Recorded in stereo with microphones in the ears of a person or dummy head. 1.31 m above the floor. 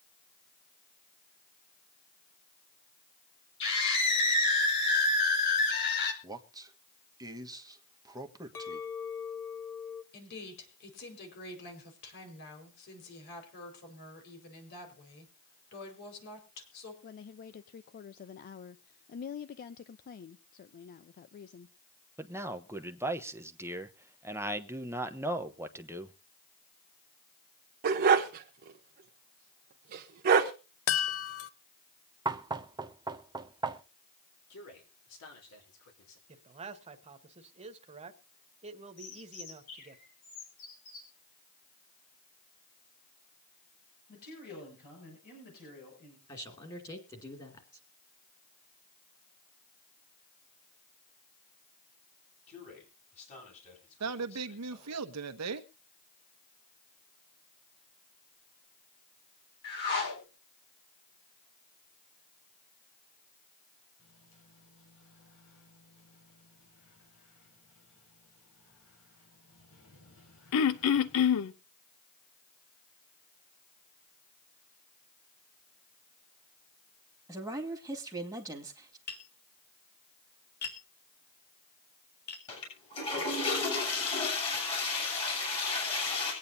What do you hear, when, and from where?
3.6 s a scream: 65° left (ahead or behind), 5.5 m
6.2 s a man speaking: 15° right (ahead or behind), 1.4 m
8.6 s a clink: 10° left (ahead or behind), 0.5 m
10.1 s a woman speaking: 60° left (ahead or behind), 5 m
17.0 s a woman speaking: 45° left (ahead or behind), 0.6 m
22.2 s a man speaking: 10° right (ahead or behind), 1.0 m
27.8 s a dog barking: 40° right (ahead or behind), 1.1 m
30.9 s a chime: 65° left (ahead or behind), 0.6 m
32.2 s knocking: 20° right (ahead or behind), 0.7 m
34.5 s a man speaking: 80° left, 3.5 m
36.3 s a man speaking: 30° right (ahead or behind), 1.2 m
39.0 s a bird: 85° left, 7 m
44.1 s a man speaking: 55° left (ahead or behind), 7 m
46.3 s a man speaking: 25° left (ahead or behind), 2.5 m
52.5 s a man speaking: 35° left (ahead or behind), 9 m
54.0 s a woman speaking: 80° right, 1.2 m
59.6 s a whoosh: 55° left (ahead or behind), 5.5 m
64.0 s a microwave: 85° left, 7 m
70.5 s throat clearing: 65° left (ahead or behind), 0.7 m
77.3 s a woman speaking: 15° right (ahead or behind), 2 m
79.1 s tapping: 50° left (ahead or behind), 3 m
82.5 s a toilet flushing: 30° left (ahead or behind), 8.5 m